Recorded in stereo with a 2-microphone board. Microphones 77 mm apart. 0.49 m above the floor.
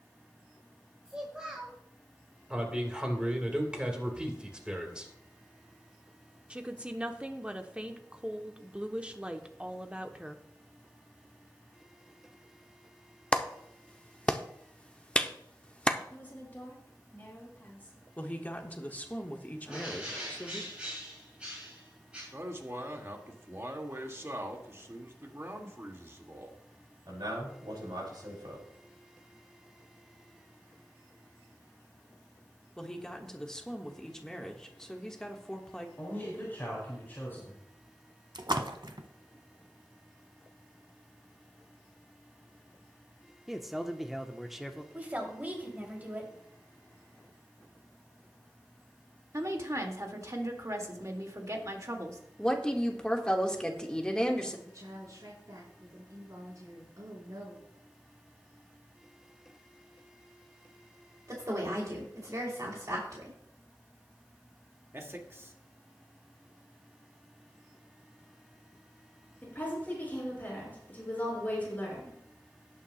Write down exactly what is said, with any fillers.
I, being hungry, and I don't care to repeat the experience. She could see nothing but a faint, cold, bluish light all about her. It was in a dark, narrow passage. Well, he got into the swim with each marriage, so he... That is why I have to fly away south as soon as the ground freezes at all. And now, what am I to say further? Well, he got into the swim with each marriage, so he's got a four-ply... Only a good child can be chosen. He had seldom beheld a more cheerful... We felt we could never do it. How many times have her tender caresses made me forget my troubles? What did you poor fellows get to eat at Anderson? The child shrank back with an involuntary, oh no. That's the way I do. It's very satisfactory. Essex. It presently became apparent that he was on the way to learn.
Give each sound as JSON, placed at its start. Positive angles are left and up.
{"t": 1.1, "sound": "a child speaking", "side_deg": -10, "distance_m": 2.0}
{"t": 2.5, "sound": "a man speaking", "side_deg": -10, "distance_m": 2.5}
{"t": 6.5, "sound": "a woman speaking", "side_deg": -15, "distance_m": 0.8}
{"t": 13.3, "sound": "a clap", "side_deg": 15, "distance_m": 0.6}
{"t": 16.1, "sound": "a woman speaking", "side_deg": 25, "distance_m": 4.0}
{"t": 18.2, "sound": "a woman speaking", "side_deg": 20, "distance_m": 1.2}
{"t": 19.6, "sound": "a bird", "side_deg": -15, "distance_m": 6.5}
{"t": 22.3, "sound": "a man speaking", "side_deg": -35, "distance_m": 1.5}
{"t": 27.1, "sound": "a man speaking", "side_deg": -65, "distance_m": 6.0}
{"t": 32.8, "sound": "a woman speaking", "side_deg": 5, "distance_m": 1.2}
{"t": 36.0, "sound": "a man speaking", "side_deg": 25, "distance_m": 4.0}
{"t": 38.4, "sound": "a splash", "side_deg": -80, "distance_m": 0.9}
{"t": 43.5, "sound": "a man speaking", "side_deg": -5, "distance_m": 0.9}
{"t": 44.9, "sound": "a woman speaking", "side_deg": -20, "distance_m": 2.5}
{"t": 49.3, "sound": "a woman speaking", "side_deg": -45, "distance_m": 1.6}
{"t": 52.4, "sound": "a woman speaking", "side_deg": 10, "distance_m": 1.3}
{"t": 54.7, "sound": "a woman speaking", "side_deg": -50, "distance_m": 4.0}
{"t": 61.3, "sound": "a woman speaking", "side_deg": -50, "distance_m": 2.5}
{"t": 64.9, "sound": "a man speaking", "side_deg": -35, "distance_m": 1.5}
{"t": 69.4, "sound": "a woman speaking", "side_deg": 25, "distance_m": 5.5}